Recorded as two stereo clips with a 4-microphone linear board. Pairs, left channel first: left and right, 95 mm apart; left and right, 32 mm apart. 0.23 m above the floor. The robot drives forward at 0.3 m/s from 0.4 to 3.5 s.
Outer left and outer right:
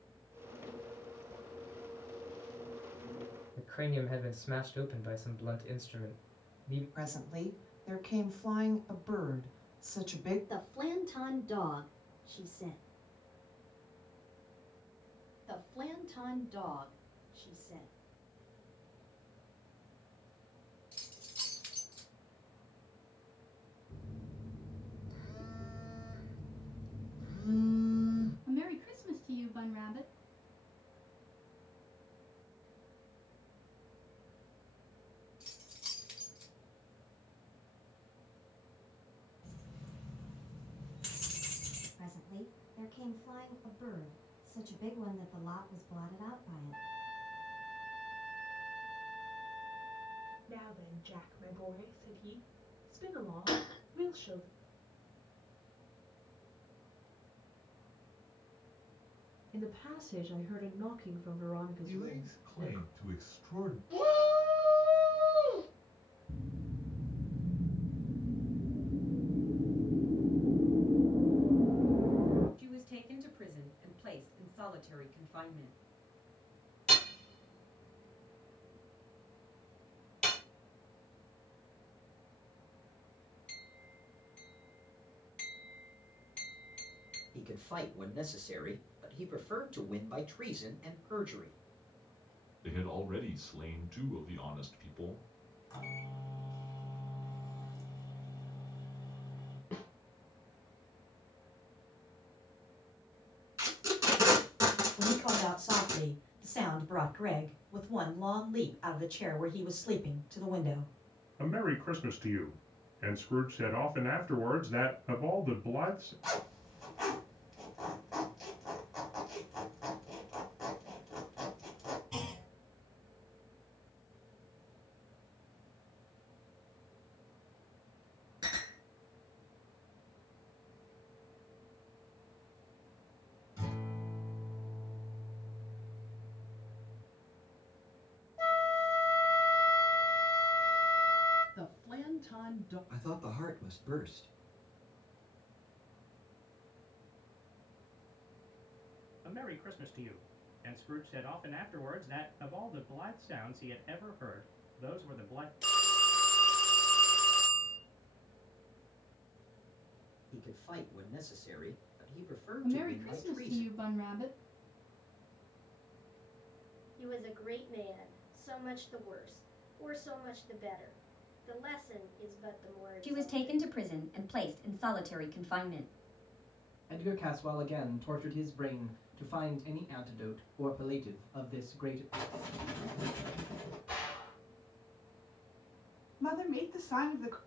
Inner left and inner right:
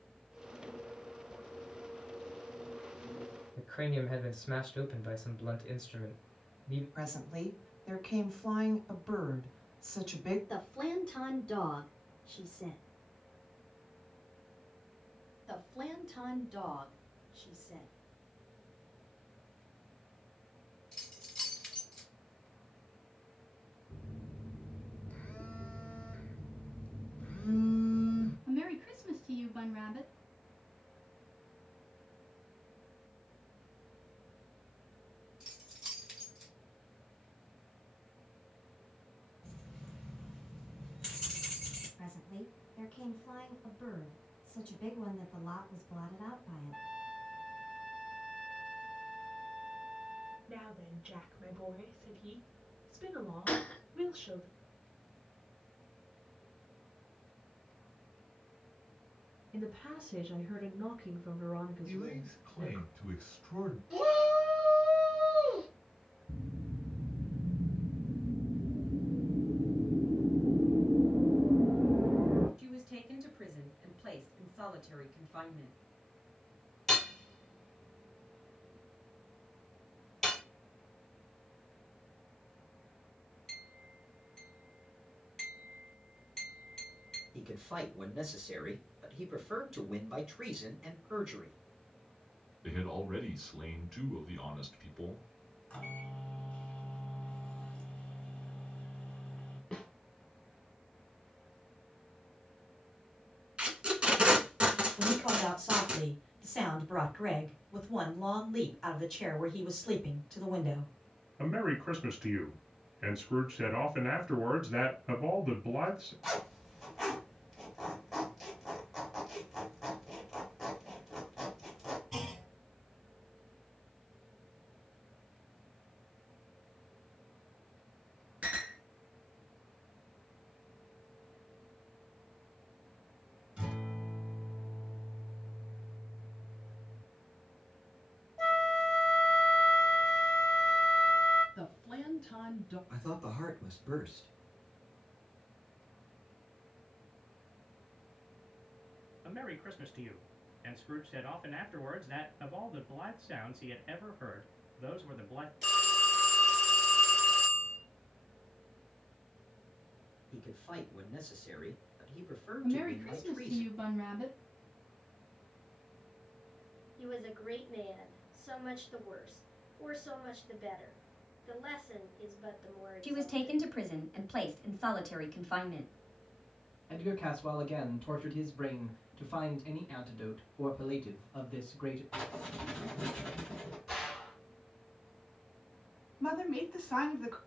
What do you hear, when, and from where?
3.6 s a man speaking: 20° left (ahead or behind), 1.1 m
7.0 s a woman speaking: 5° left (ahead or behind), 1.0 m
10.5 s a woman speaking: 25° left (ahead or behind), 1.6 m
15.5 s a woman speaking: 15° right (ahead or behind), 1.5 m
20.9 s keys jangling: 15° left (ahead or behind), 1.3 m
23.9 s a phone buzzing: 55° left (ahead or behind), 0.6 m
28.5 s a woman speaking: 25° right (ahead or behind), 1.9 m
35.4 s keys jangling: 10° right (ahead or behind), 1.3 m
39.4 s keys jangling: 5° right (ahead or behind), 1.8 m
42.0 s a woman speaking: 30° left (ahead or behind), 1.8 m
46.7 s a trumpet: 10° right (ahead or behind), 1.3 m
50.5 s a woman speaking: 35° right (ahead or behind), 2.5 m
53.5 s a gunshot: 55° left (ahead or behind), 0.6 m
59.5 s a woman speaking: 35° right (ahead or behind), 2.5 m
61.9 s a man speaking: 30° left (ahead or behind), 1.9 m
63.9 s a shout: 15° right (ahead or behind), 2 m
66.3 s a whoosh: 40° right (ahead or behind), 1.1 m
72.6 s a woman speaking: 15° right (ahead or behind), 2.5 m
76.9 s hammering: 5° left (ahead or behind), 1.7 m
83.5 s a clink: 15° left (ahead or behind), 1.5 m
87.3 s a man speaking: 10° right (ahead or behind), 1.7 m
92.6 s a man speaking: centre (ahead or behind), 2 m
95.7 s a microwave: 40° left (ahead or behind), 0.9 m
99.7 s a snare drum: 20° left (ahead or behind), 0.9 m
103.6 s tape being pulled: 35° right (ahead or behind), 0.8 m
105.0 s a man speaking: 10° left (ahead or behind), 1.2 m
111.4 s a man speaking: 25° right (ahead or behind), 1.3 m
116.2 s a zipper: centre (ahead or behind), 1.4 m
122.1 s a clunk: 5° right (ahead or behind), 0.6 m
128.4 s a clink: 45° right (ahead or behind), 1.5 m
133.6 s a guitar: 30° right (ahead or behind), 2.5 m
138.4 s a flute: 10° left (ahead or behind), 0.9 m
141.6 s a woman speaking: 20° left (ahead or behind), 1.2 m
142.9 s a man speaking: 10° right (ahead or behind), 2 m
149.2 s a man speaking: 30° right (ahead or behind), 1.1 m
155.6 s a phone ringing: 5° right (ahead or behind), 1.9 m
160.3 s a man speaking: 30° left (ahead or behind), 1.2 m
162.6 s a woman speaking: 35° right (ahead or behind), 1.8 m
167.0 s a woman speaking: 25° right (ahead or behind), 2.5 m
173.0 s a woman speaking: 5° left (ahead or behind), 1.0 m
176.9 s a man speaking: 25° left (ahead or behind), 1.8 m
182.1 s writing: 25° left (ahead or behind), 1.4 m
183.9 s a gunshot: 15° right (ahead or behind), 1.7 m
186.2 s a woman speaking: 35° left (ahead or behind), 1.6 m